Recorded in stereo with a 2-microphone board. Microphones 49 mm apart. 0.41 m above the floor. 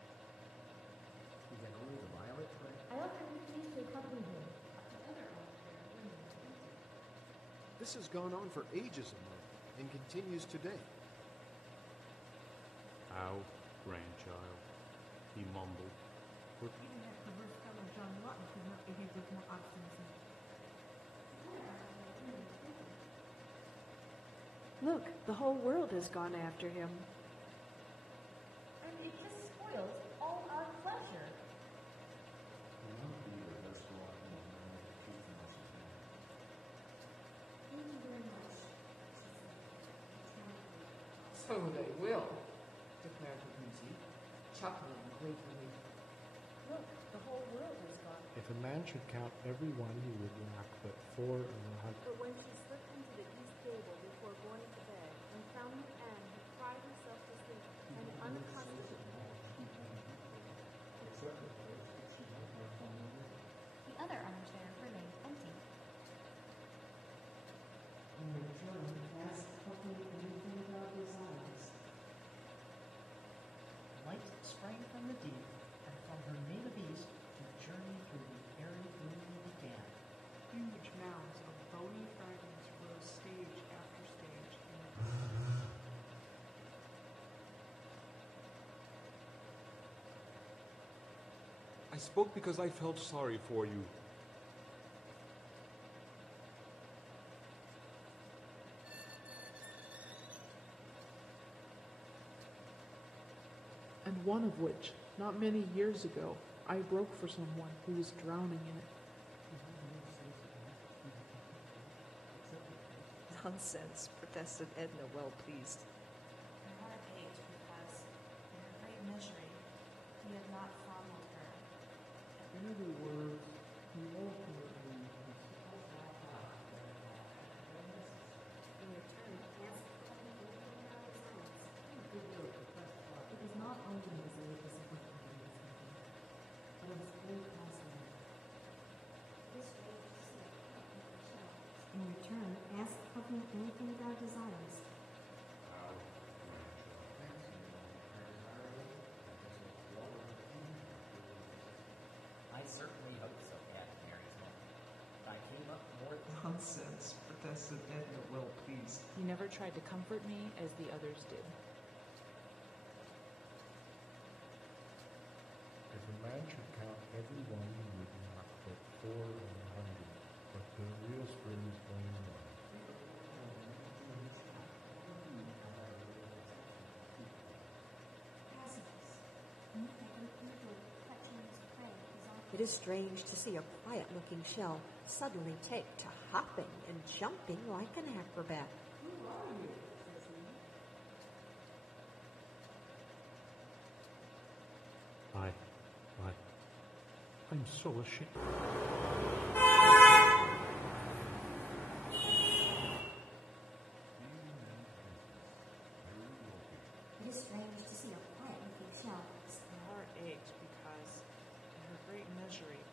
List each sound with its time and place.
1.5 s a man speaking: 55° left (ahead or behind), 4 m
2.9 s a woman speaking: 15° right (ahead or behind), 2.5 m
4.9 s a woman speaking: 10° right (ahead or behind), 5.5 m
7.8 s a man speaking: centre (ahead or behind), 0.8 m
13.1 s a man speaking: 5° left (ahead or behind), 0.8 m
16.8 s a woman speaking: 40° left (ahead or behind), 3.5 m
21.3 s a woman speaking: 30° right (ahead or behind), 7.5 m
24.8 s a woman speaking: 25° left (ahead or behind), 0.9 m
28.8 s a woman speaking: 50° right (ahead or behind), 3 m
32.8 s a man speaking: 65° right (ahead or behind), 8 m
37.7 s a woman speaking: 75° right (ahead or behind), 8.5 m
41.3 s a woman speaking: 15° left (ahead or behind), 2 m
46.6 s a woman speaking: 45° left (ahead or behind), 2.5 m
48.4 s a man speaking: 15° right (ahead or behind), 1.2 m
52.0 s a woman speaking: 40° right (ahead or behind), 1.6 m
57.9 s a man speaking: 75° right (ahead or behind), 8.5 m
63.9 s a woman speaking: 5° right (ahead or behind), 2.5 m
68.2 s a woman speaking: 25° left (ahead or behind), 7.5 m
73.9 s a man speaking: 20° left (ahead or behind), 2.5 m
80.5 s a woman speaking: 15° left (ahead or behind), 2.5 m
84.9 s a phone buzzing: 70° right (ahead or behind), 7.5 m
91.9 s a man speaking: 10° right (ahead or behind), 0.8 m
98.8 s a squeak: 25° right (ahead or behind), 1.0 m
104.0 s a woman speaking: 15° right (ahead or behind), 0.8 m
109.5 s a man speaking: 75° left (ahead or behind), 5 m
113.3 s a woman speaking: centre (ahead or behind), 0.9 m
116.6 s a woman speaking: 5° right (ahead or behind), 4 m
122.5 s a man speaking: 35° left (ahead or behind), 5 m
125.7 s a man speaking: 70° left (ahead or behind), 8 m
128.8 s a woman speaking: 30° left (ahead or behind), 5.5 m
131.8 s a man speaking: centre (ahead or behind), 4.5 m
133.3 s a woman speaking: 55° left (ahead or behind), 4 m
139.5 s a woman speaking: 10° left (ahead or behind), 9.5 m
141.9 s a woman speaking: 20° left (ahead or behind), 4 m
145.6 s a man speaking: 75° right (ahead or behind), 9.5 m
147.2 s a man speaking: 5° left (ahead or behind), 9 m
152.5 s a man speaking: 50° left (ahead or behind), 3 m
156.3 s a woman speaking: 15° right (ahead or behind), 3 m
159.2 s a woman speaking: 25° right (ahead or behind), 0.8 m
165.9 s a man speaking: 25° right (ahead or behind), 2 m
172.7 s a man speaking: 75° right (ahead or behind), 6.5 m
178.5 s a woman speaking: 65° left (ahead or behind), 7.5 m
180.0 s a woman speaking: 65° right (ahead or behind), 3.5 m
182.5 s a woman speaking: 40° left (ahead or behind), 1.0 m
189.0 s a woman speaking: 85° right, 9 m
195.3 s a man speaking: 25° left (ahead or behind), 0.9 m
198.3 s a car horn: 45° left (ahead or behind), 7 m
204.2 s a man speaking: 70° right (ahead or behind), 2.5 m
207.2 s a woman speaking: 55° right (ahead or behind), 4 m
209.7 s a woman speaking: 20° left (ahead or behind), 1.2 m